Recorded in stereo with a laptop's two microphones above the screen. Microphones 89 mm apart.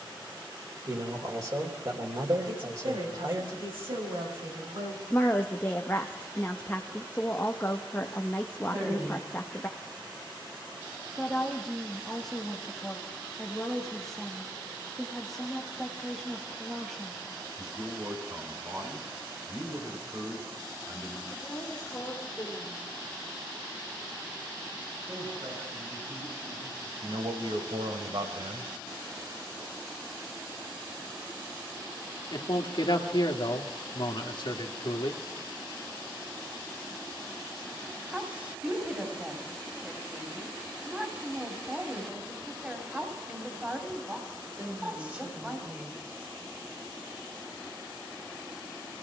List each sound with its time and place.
0.9 s a man speaking: 50° right (ahead or behind), 3 m
2.5 s a woman speaking: 80° right, 6 m
5.1 s a woman speaking: 20° left (ahead or behind), 0.8 m
8.7 s a woman speaking: 30° right (ahead or behind), 7 m
11.2 s a woman speaking: 5° left (ahead or behind), 1.6 m
17.6 s a man speaking: 40° right (ahead or behind), 3.5 m
21.3 s a woman speaking: 30° left (ahead or behind), 3 m
25.1 s a man speaking: 50° right (ahead or behind), 5.5 m
27.0 s a man speaking: 85° right, 3.5 m
32.3 s a man speaking: 60° left (ahead or behind), 2 m
38.1 s a woman speaking: 15° right (ahead or behind), 2.5 m
44.6 s a woman speaking: 25° right (ahead or behind), 3.5 m